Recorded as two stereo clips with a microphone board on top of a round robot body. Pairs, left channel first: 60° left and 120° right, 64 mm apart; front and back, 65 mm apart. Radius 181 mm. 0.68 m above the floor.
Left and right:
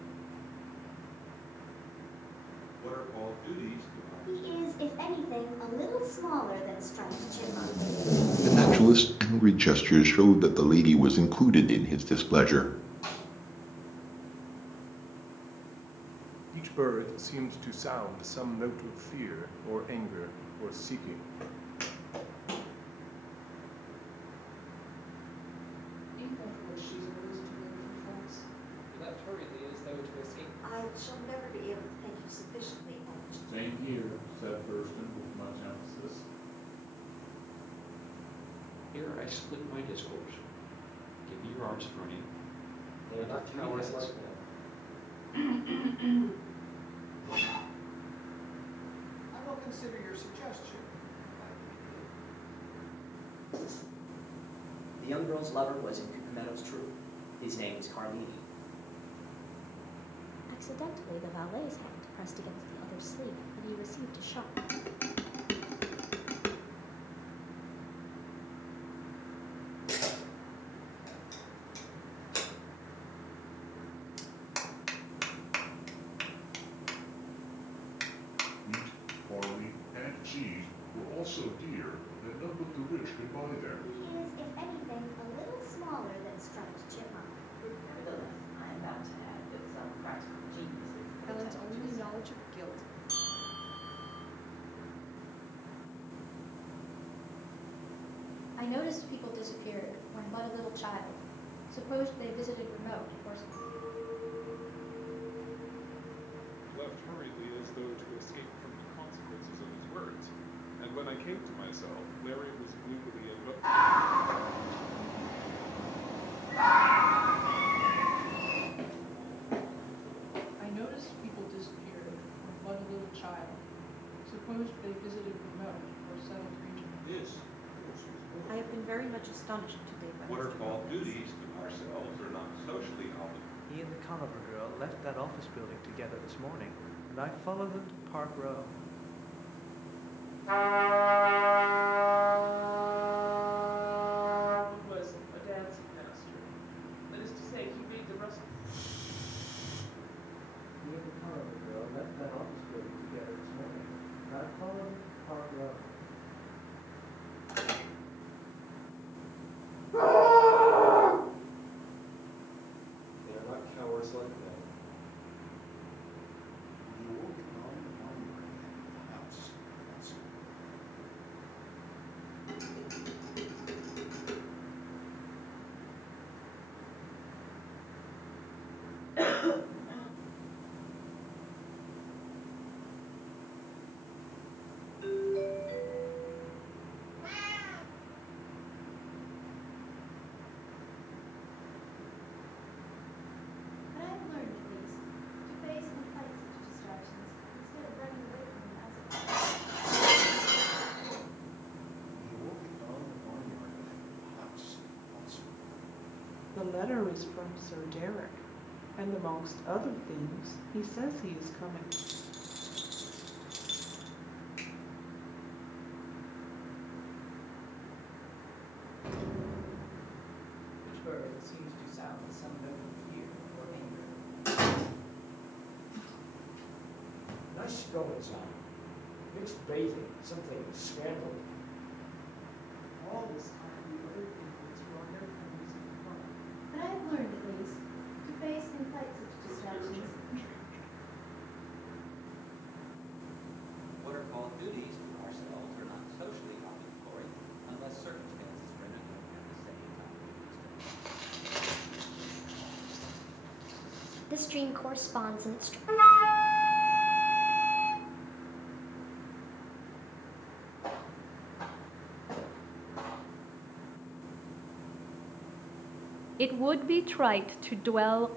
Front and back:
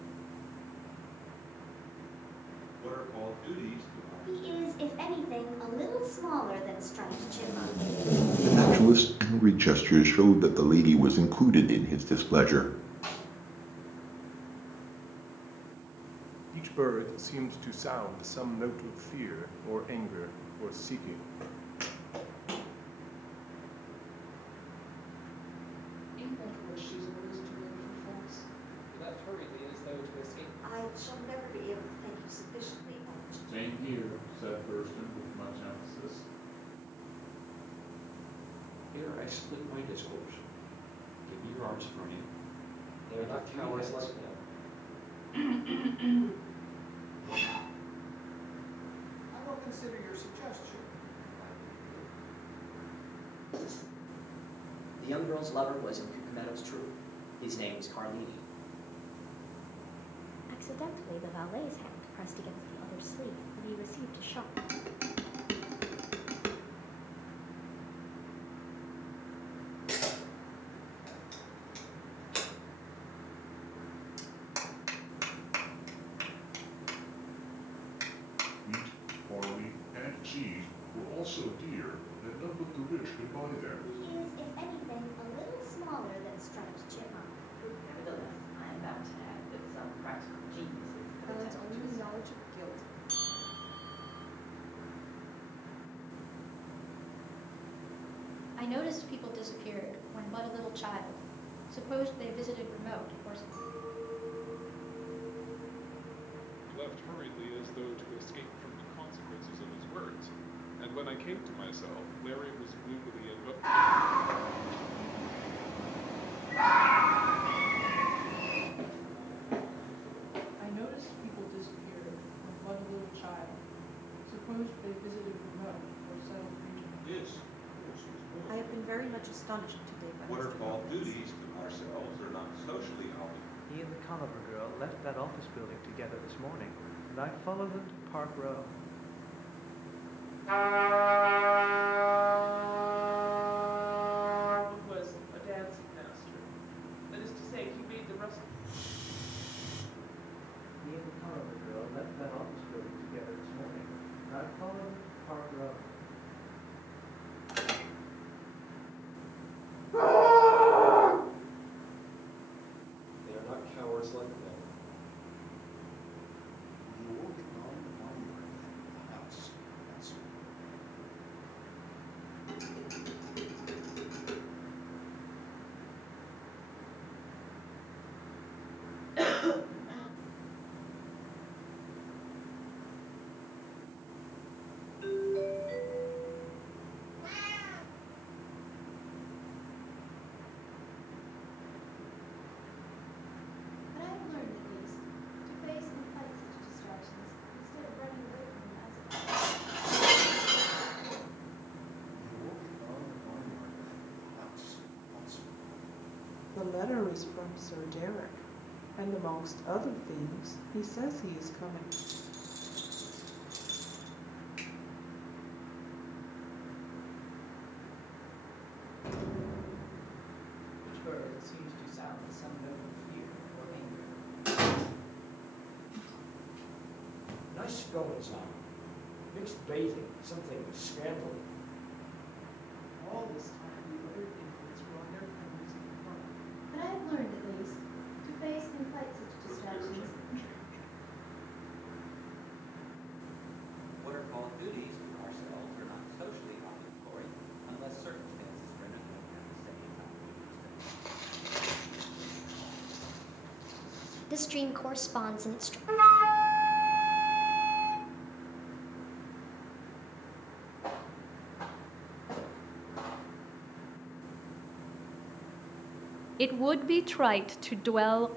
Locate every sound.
2.8 s a man speaking: 105° left, 3.5 m
4.3 s a woman speaking: 95° left, 2 m
7.1 s tape being pulled: 45° left, 1.0 m
8.4 s a man speaking: 135° left, 0.9 m
13.0 s a snare drum: 50° left, 5 m
16.5 s a man speaking: 150° right, 1.1 m
21.4 s footsteps: 135° left, 2.5 m; by 22.7 s 85° left, 3 m
26.2 s a woman speaking: 85° left, 5 m
28.9 s a man speaking: 30° right, 1.7 m
30.6 s a woman speaking: 125° left, 2.5 m
33.5 s a man speaking: 70° left, 5 m
38.9 s a man speaking: 130° left, 1.9 m
43.1 s a man speaking: 80° left, 4.5 m
45.3 s throat clearing: 75° left, 4.5 m
47.2 s a guitar: 95° left, 3 m
49.3 s a man speaking: 125° left, 3 m
53.5 s writing: 85° left, 3.5 m
55.0 s a man speaking: 15° left, 2.0 m
60.5 s a woman speaking: 50° left, 1.1 m
64.6 s dishes clattering: 120° left, 0.6 m
69.9 s a camera shutter: 75° left, 3 m
74.2 s a clap: 150° left, 1.9 m
78.7 s a man speaking: 85° left, 2 m
83.8 s a woman speaking: 20° left, 2.5 m
87.8 s a man speaking: 65° left, 4.5 m
91.3 s a woman speaking: 160° left, 1.5 m
93.1 s a bell: 75° left, 2.5 m
98.6 s a woman speaking: 95° left, 1.8 m
103.5 s a clink: 100° left, 1.6 m
106.7 s a man speaking: 55° left, 1.2 m
113.6 s a scream: 50° left, 4.5 m
118.8 s footsteps: 145° left, 0.9 m; by 121.4 s 85° left, 2.5 m
120.6 s a woman speaking: 130° left, 2.5 m
127.0 s a man speaking: 70° left, 4.5 m
128.5 s a woman speaking: 170° right, 1.1 m
130.3 s a man speaking: 5° right, 1.9 m
133.7 s a man speaking: 35° right, 1.1 m
140.5 s a trumpet: 65° left, 4.5 m
144.7 s a woman speaking: 75° left, 2.5 m
148.5 s a hiss: 60° left, 4 m
150.8 s a man speaking: 75° left, 4.5 m
157.5 s an alarm: 90° left, 1.8 m
159.9 s a scream: 40° left, 3 m
163.2 s a man speaking: 85° left, 4 m
166.9 s a man speaking: 15° left, 2.5 m
172.5 s dishes clattering: 35° left, 2.5 m
179.2 s a cough: 95° left, 1.1 m
185.0 s a doorbell: 40° left, 4 m
187.2 s a cat meowing: 175° right, 0.7 m
193.9 s a woman speaking: 5° left, 2.5 m
199.1 s dishes clattering: 85° left, 4.5 m
202.1 s a man speaking: 170° left, 2.0 m
206.6 s a woman speaking: 5° right, 1.3 m
211.9 s keys jangling: 155° left, 1.3 m
214.6 s a finger snap: 105° left, 3 m
219.0 s an explosion: 50° right, 1.1 m
220.8 s a man speaking: 25° left, 3 m
224.4 s a door slam: 110° left, 3 m
227.5 s a man speaking: 80° left, 3 m
233.0 s a woman speaking: 85° left, 5 m
236.7 s a woman speaking: 15° left, 2.5 m
239.4 s a man speaking: 55° right, 2.0 m
244.0 s a man speaking: 140° right, 1.9 m
250.8 s a crack: 30° right, 0.5 m
254.3 s a woman speaking: 75° right, 1.1 m
255.9 s a flute: 120° left, 0.7 m
260.8 s footsteps: 60° left, 3 m; by 263.3 s 5° left, 2 m
266.4 s a woman speaking: 95° right, 0.6 m